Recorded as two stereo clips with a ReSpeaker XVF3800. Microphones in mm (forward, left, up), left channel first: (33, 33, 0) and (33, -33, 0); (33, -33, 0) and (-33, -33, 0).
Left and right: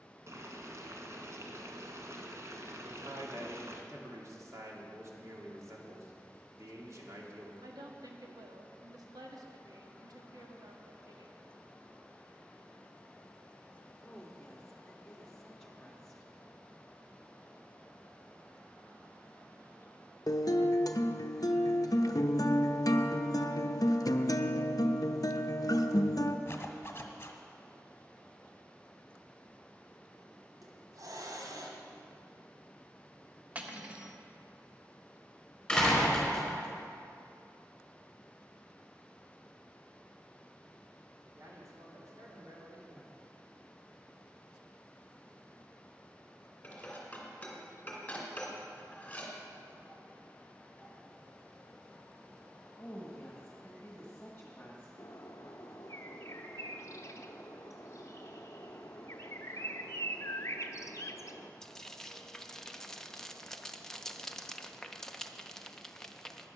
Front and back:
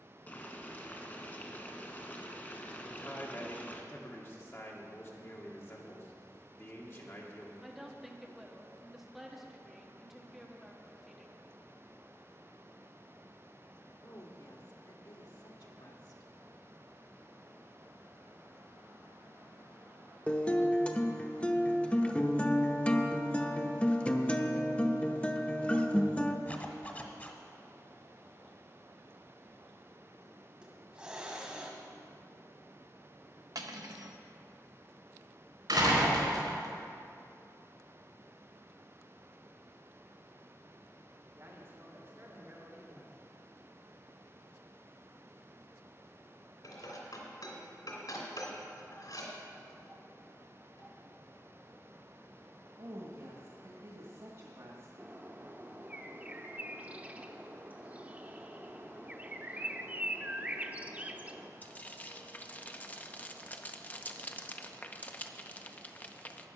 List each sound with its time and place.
0.3 s boiling: 55° right, 1.4 m
2.8 s a man speaking: 50° right, 2 m
7.6 s a woman speaking: 95° right, 1.5 m
14.0 s a woman speaking: 10° left, 1.6 m
20.3 s a guitar: 70° left, 0.6 m
26.5 s a zipper: 55° left, 1.1 m
30.6 s a hiss: 105° right, 1.9 m
33.5 s cutlery clinking: 155° right, 1.0 m
35.7 s a door slam: 175° left, 3.5 m
41.3 s a man speaking: 130° right, 2.5 m
42.9 s breathing: 140° right, 2.5 m
46.6 s dishes clattering: 20° left, 2.5 m
52.8 s a woman speaking: 155° left, 1.5 m
55.0 s a bird: 120° left, 0.7 m
61.6 s frying: 15° left, 0.6 m